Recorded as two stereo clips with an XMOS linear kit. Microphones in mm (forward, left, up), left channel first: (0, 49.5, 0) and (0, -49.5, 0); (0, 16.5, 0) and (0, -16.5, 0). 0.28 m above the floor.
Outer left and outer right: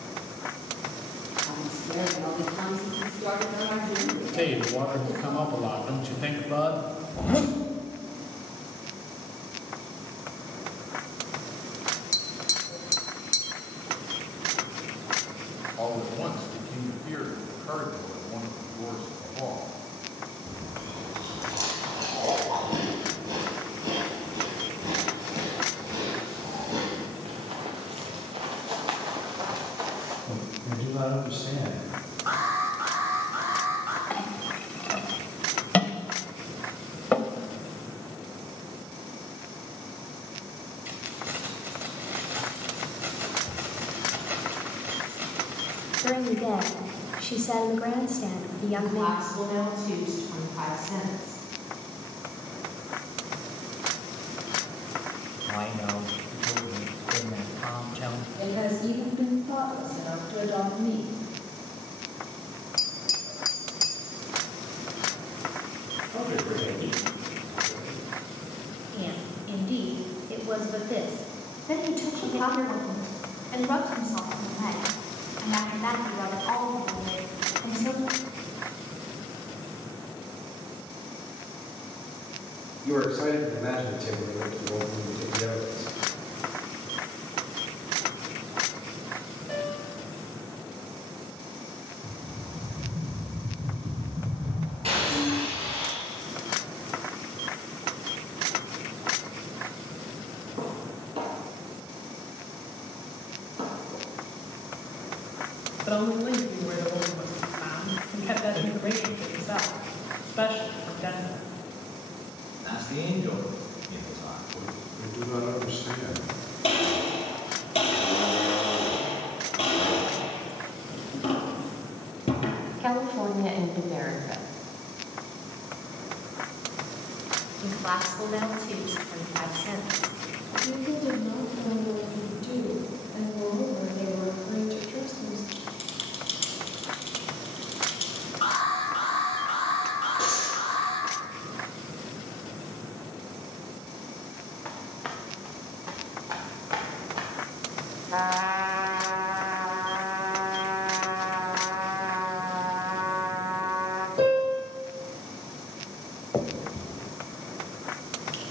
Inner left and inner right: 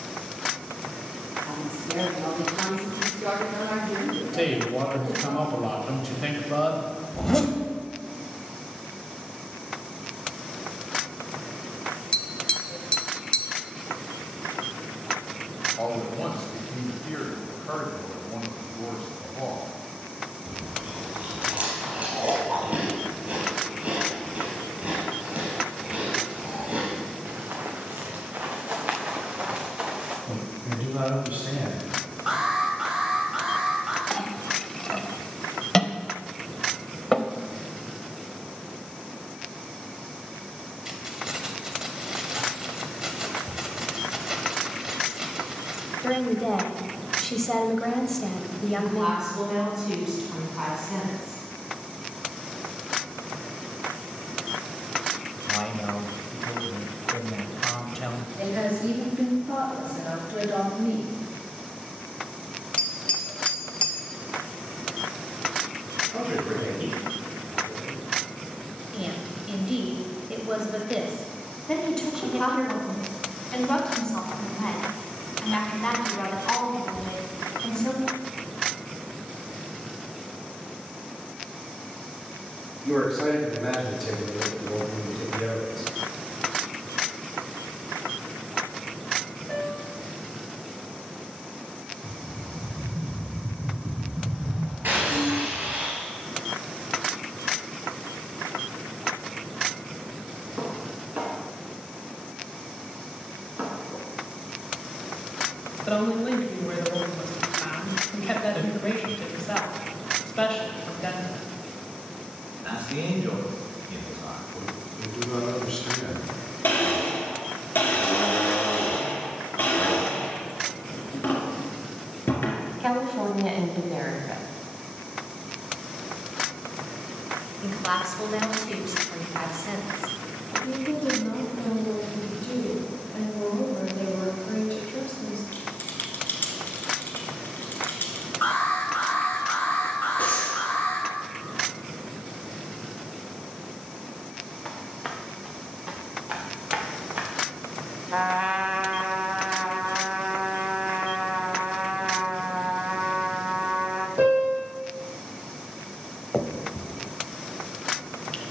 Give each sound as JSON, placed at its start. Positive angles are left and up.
{"t": 1.4, "sound": "a woman speaking", "side_deg": -75, "distance_m": 4.5}
{"t": 4.3, "sound": "a man speaking", "side_deg": 0, "distance_m": 1.4}
{"t": 7.1, "sound": "a zipper", "side_deg": 15, "distance_m": 0.8}
{"t": 12.1, "sound": "tapping", "side_deg": 35, "distance_m": 0.7}
{"t": 15.8, "sound": "a man speaking", "side_deg": 5, "distance_m": 1.4}
{"t": 20.5, "sound": "chewing", "side_deg": -40, "distance_m": 3.5}
{"t": 27.2, "sound": "running footsteps", "side_deg": -80, "distance_m": 1.7}
{"t": 30.3, "sound": "a man speaking", "side_deg": -50, "distance_m": 3.0}
{"t": 32.3, "sound": "an alarm", "side_deg": -25, "distance_m": 1.4}
{"t": 34.1, "sound": "a clink", "side_deg": 15, "distance_m": 0.6}
{"t": 40.9, "sound": "keys jangling", "side_deg": -20, "distance_m": 0.9}
{"t": 46.0, "sound": "a woman speaking", "side_deg": 10, "distance_m": 0.9}
{"t": 48.8, "sound": "a woman speaking", "side_deg": -15, "distance_m": 2.5}
{"t": 55.5, "sound": "a man speaking", "side_deg": 10, "distance_m": 0.9}
{"t": 58.4, "sound": "a woman speaking", "side_deg": -55, "distance_m": 4.5}
{"t": 62.8, "sound": "tapping", "side_deg": 40, "distance_m": 1.4}
{"t": 66.0, "sound": "a man speaking", "side_deg": -40, "distance_m": 4.0}
{"t": 68.9, "sound": "a woman speaking", "side_deg": -20, "distance_m": 1.1}
{"t": 71.7, "sound": "a woman speaking", "side_deg": 20, "distance_m": 2.5}
{"t": 76.9, "sound": "a thud", "side_deg": 35, "distance_m": 1.4}
{"t": 82.8, "sound": "a man speaking", "side_deg": 0, "distance_m": 2.0}
{"t": 89.5, "sound": "a piano", "side_deg": 5, "distance_m": 2.0}
{"t": 92.0, "sound": "a rattle", "side_deg": -75, "distance_m": 2.5}
{"t": 94.8, "sound": "breaking glass", "side_deg": -75, "distance_m": 3.5}
{"t": 100.6, "sound": "dishes clattering", "side_deg": -65, "distance_m": 2.0}
{"t": 105.9, "sound": "a woman speaking", "side_deg": 20, "distance_m": 1.5}
{"t": 112.6, "sound": "a man speaking", "side_deg": -45, "distance_m": 3.0}
{"t": 114.5, "sound": "a man speaking", "side_deg": 15, "distance_m": 2.5}
{"t": 116.6, "sound": "a blender", "side_deg": 80, "distance_m": 1.9}
{"t": 122.8, "sound": "a woman speaking", "side_deg": -10, "distance_m": 1.7}
{"t": 127.6, "sound": "a woman speaking", "side_deg": -10, "distance_m": 1.2}
{"t": 130.5, "sound": "a woman speaking", "side_deg": 45, "distance_m": 2.5}
{"t": 135.5, "sound": "typing on a keyboard", "side_deg": 75, "distance_m": 1.1}
{"t": 138.4, "sound": "an alarm", "side_deg": 70, "distance_m": 2.5}
{"t": 140.2, "sound": "breathing", "side_deg": 60, "distance_m": 1.8}
{"t": 144.7, "sound": "footsteps", "side_deg": 15, "distance_m": 1.5}
{"t": 148.1, "sound": "a trumpet", "side_deg": -30, "distance_m": 0.7}
{"t": 154.2, "sound": "a piano", "side_deg": -65, "distance_m": 4.0}
{"t": 156.3, "sound": "a finger snap", "side_deg": 30, "distance_m": 0.8}